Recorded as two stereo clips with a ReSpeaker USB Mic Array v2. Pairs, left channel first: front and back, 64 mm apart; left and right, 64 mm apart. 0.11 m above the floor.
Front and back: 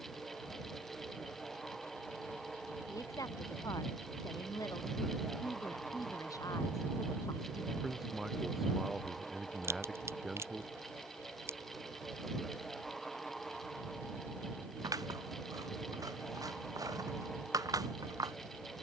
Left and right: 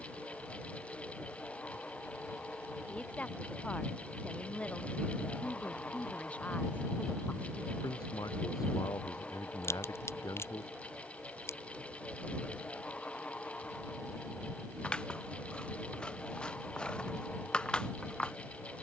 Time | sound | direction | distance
2.9 | a woman speaking | 20° left | ?
7.8 | a man speaking | 95° left | ?
9.6 | a crack | 135° left | ?
14.8 | scissors | 165° left | ?